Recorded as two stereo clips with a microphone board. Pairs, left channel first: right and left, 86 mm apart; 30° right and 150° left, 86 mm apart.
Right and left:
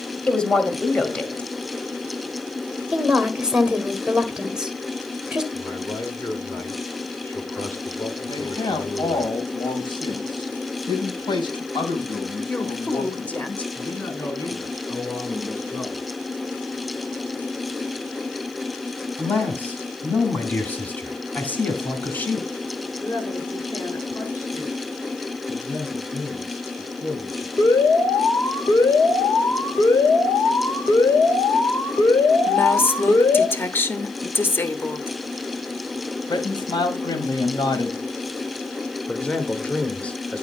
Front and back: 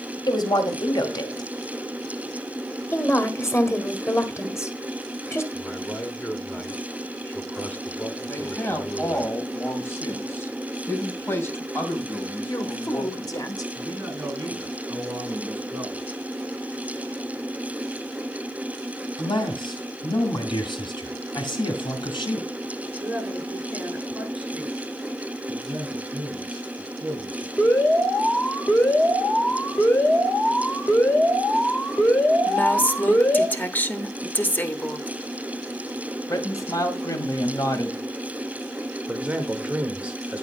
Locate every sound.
0.3 s a woman speaking: 10° right, 1.6 m
2.9 s a woman speaking: 15° left, 1.5 m
5.5 s a man speaking: 80° right, 1.5 m
8.3 s a man speaking: 90° right, 3 m
12.4 s a woman speaking: 20° right, 1.3 m
13.8 s a man speaking: 145° right, 5 m
19.2 s a man speaking: 20° right, 3 m
23.0 s a woman speaking: 135° right, 6 m
25.5 s a man speaking: 160° right, 5 m
27.6 s an alarm: 85° right, 1.9 m
32.5 s a woman speaking: 65° right, 0.9 m
36.3 s a man speaking: 70° right, 2.5 m
39.1 s a man speaking: 150° right, 0.9 m